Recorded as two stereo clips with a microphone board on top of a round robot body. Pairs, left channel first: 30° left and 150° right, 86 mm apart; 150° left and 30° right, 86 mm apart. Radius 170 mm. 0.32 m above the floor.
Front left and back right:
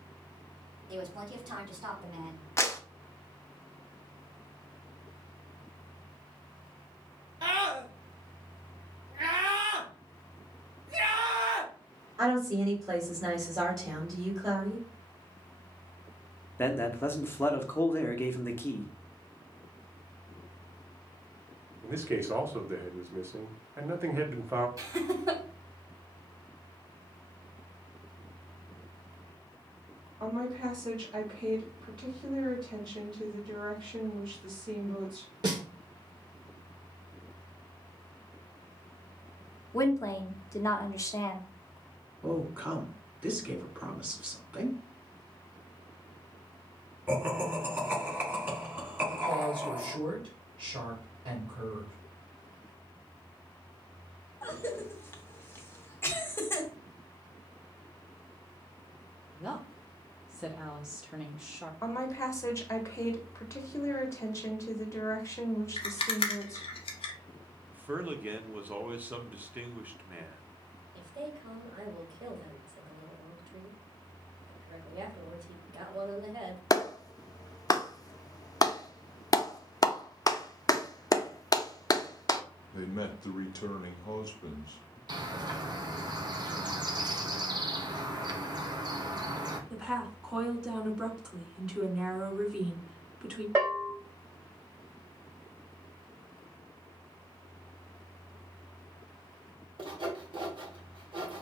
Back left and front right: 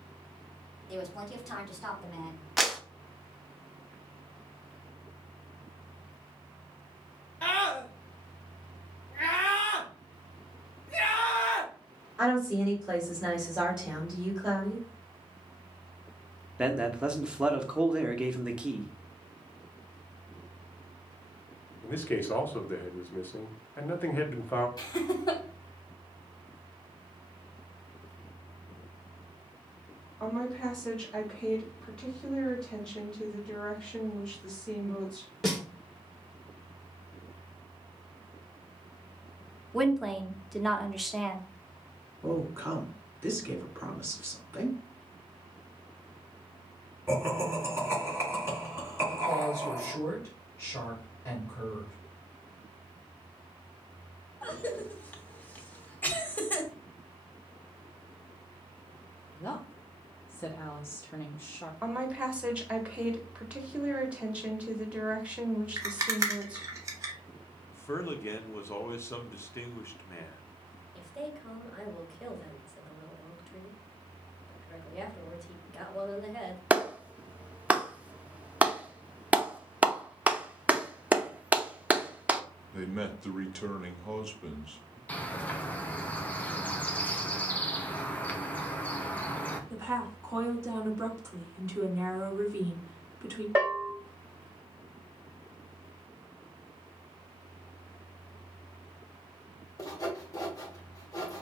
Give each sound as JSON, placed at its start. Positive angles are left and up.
{"t": 0.9, "sound": "a woman speaking", "azimuth_deg": -120, "distance_m": 2.0}
{"t": 2.6, "sound": "a clap", "azimuth_deg": 60, "distance_m": 0.9}
{"t": 7.4, "sound": "a scream", "azimuth_deg": -135, "distance_m": 2.5}
{"t": 12.2, "sound": "a woman speaking", "azimuth_deg": -110, "distance_m": 2.0}
{"t": 16.6, "sound": "a man speaking", "azimuth_deg": 30, "distance_m": 1.0}
{"t": 21.8, "sound": "a man speaking", "azimuth_deg": -175, "distance_m": 1.2}
{"t": 24.8, "sound": "laughter", "azimuth_deg": 175, "distance_m": 1.8}
{"t": 30.2, "sound": "a woman speaking", "azimuth_deg": -130, "distance_m": 2.0}
{"t": 35.4, "sound": "a snare drum", "azimuth_deg": -125, "distance_m": 2.0}
{"t": 39.7, "sound": "a woman speaking", "azimuth_deg": 60, "distance_m": 1.1}
{"t": 42.2, "sound": "a woman speaking", "azimuth_deg": -85, "distance_m": 2.0}
{"t": 47.1, "sound": "laughter", "azimuth_deg": -90, "distance_m": 2.5}
{"t": 49.1, "sound": "a woman speaking", "azimuth_deg": -145, "distance_m": 2.5}
{"t": 54.4, "sound": "a cough", "azimuth_deg": 85, "distance_m": 1.3}
{"t": 59.4, "sound": "a woman speaking", "azimuth_deg": 140, "distance_m": 1.2}
{"t": 61.8, "sound": "a woman speaking", "azimuth_deg": 30, "distance_m": 1.4}
{"t": 65.8, "sound": "a rattle", "azimuth_deg": 25, "distance_m": 0.5}
{"t": 67.7, "sound": "a man speaking", "azimuth_deg": 160, "distance_m": 0.9}
{"t": 70.9, "sound": "a woman speaking", "azimuth_deg": -125, "distance_m": 1.8}
{"t": 76.7, "sound": "a clap", "azimuth_deg": 35, "distance_m": 0.8}
{"t": 82.7, "sound": "a man speaking", "azimuth_deg": 50, "distance_m": 1.2}
{"t": 85.1, "sound": "a bird", "azimuth_deg": -145, "distance_m": 1.0}
{"t": 89.7, "sound": "a woman speaking", "azimuth_deg": -80, "distance_m": 2.0}
{"t": 93.5, "sound": "a bell", "azimuth_deg": -95, "distance_m": 2.0}
{"t": 99.8, "sound": "sawing", "azimuth_deg": -165, "distance_m": 1.6}